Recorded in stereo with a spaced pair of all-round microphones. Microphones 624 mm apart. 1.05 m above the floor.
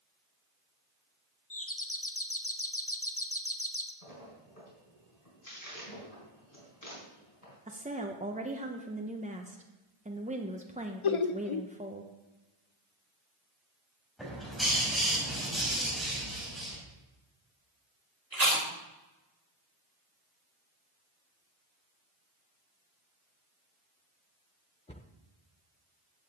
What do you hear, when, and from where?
1.5 s a doorbell: 20° left (ahead or behind), 0.8 m
4.0 s a splash: 80° left, 4 m
7.7 s a woman speaking: 10° right (ahead or behind), 0.8 m
11.0 s laughter: 55° left (ahead or behind), 0.6 m
14.2 s a bird: centre (ahead or behind), 4 m
18.3 s chewing: 80° right, 2 m
24.9 s a cupboard door: 10° left (ahead or behind), 0.8 m